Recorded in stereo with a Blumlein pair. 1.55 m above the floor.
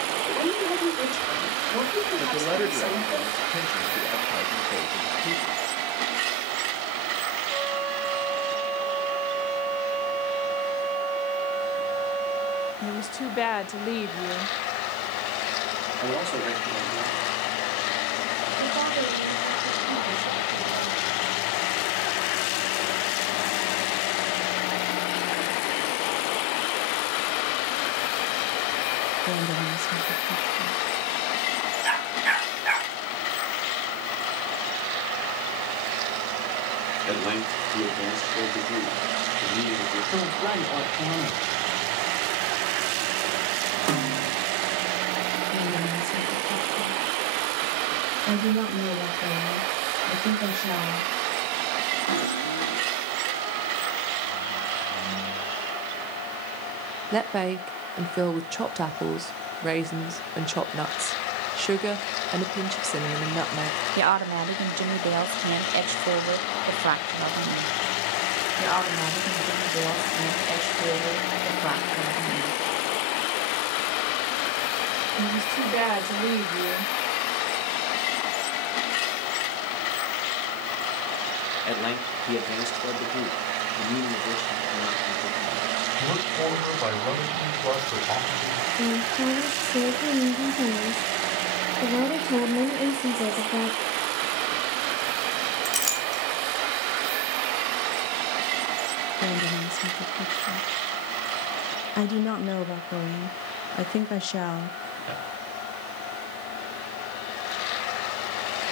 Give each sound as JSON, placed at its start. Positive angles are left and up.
{"t": 0.2, "sound": "a woman speaking", "azimuth_deg": -15, "distance_m": 9.0}
{"t": 2.2, "sound": "a man speaking", "azimuth_deg": -15, "distance_m": 2.0}
{"t": 7.5, "sound": "a trumpet", "azimuth_deg": -40, "distance_m": 7.5}
{"t": 12.8, "sound": "a woman speaking", "azimuth_deg": 30, "distance_m": 0.7}
{"t": 16.0, "sound": "a man speaking", "azimuth_deg": -25, "distance_m": 3.5}
{"t": 18.6, "sound": "a woman speaking", "azimuth_deg": -60, "distance_m": 2.5}
{"t": 29.3, "sound": "a woman speaking", "azimuth_deg": 40, "distance_m": 0.7}
{"t": 31.8, "sound": "a dog barking", "azimuth_deg": -10, "distance_m": 9.5}
{"t": 37.0, "sound": "a man speaking", "azimuth_deg": 0, "distance_m": 5.0}
{"t": 40.1, "sound": "a woman speaking", "azimuth_deg": -5, "distance_m": 4.0}
{"t": 43.9, "sound": "a snare drum", "azimuth_deg": -45, "distance_m": 2.0}
{"t": 45.5, "sound": "a woman speaking", "azimuth_deg": -40, "distance_m": 7.0}
{"t": 52.1, "sound": "a cupboard door", "azimuth_deg": -65, "distance_m": 3.5}
{"t": 57.1, "sound": "a woman speaking", "azimuth_deg": -20, "distance_m": 1.0}
{"t": 64.0, "sound": "a woman speaking", "azimuth_deg": -60, "distance_m": 0.5}
{"t": 68.6, "sound": "a woman speaking", "azimuth_deg": 10, "distance_m": 3.0}
{"t": 75.2, "sound": "a woman speaking", "azimuth_deg": -40, "distance_m": 7.0}
{"t": 81.7, "sound": "a man speaking", "azimuth_deg": 35, "distance_m": 2.0}
{"t": 86.0, "sound": "a man speaking", "azimuth_deg": -15, "distance_m": 9.0}
{"t": 88.8, "sound": "a woman speaking", "azimuth_deg": 5, "distance_m": 2.0}
{"t": 95.7, "sound": "a clink", "azimuth_deg": -5, "distance_m": 3.0}
{"t": 99.2, "sound": "a woman speaking", "azimuth_deg": 40, "distance_m": 0.6}
{"t": 105.1, "sound": "a drawer", "azimuth_deg": -50, "distance_m": 5.5}